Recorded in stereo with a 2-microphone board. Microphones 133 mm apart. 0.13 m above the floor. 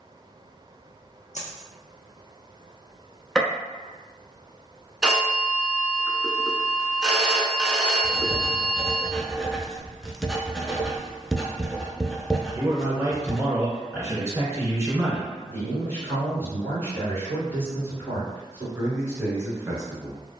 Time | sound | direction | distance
1.4 | a dropped coin | 65° left (ahead or behind) | 0.8 m
3.4 | a gunshot | 5° left (ahead or behind) | 0.6 m
5.0 | a phone ringing | 5° right (ahead or behind) | 0.6 m
8.0 | writing | centre (ahead or behind) | 0.5 m
12.6 | a man speaking | 25° right (ahead or behind) | 1.4 m
15.5 | a man speaking | 20° left (ahead or behind) | 1.9 m
18.8 | a man speaking | 20° right (ahead or behind) | 1.1 m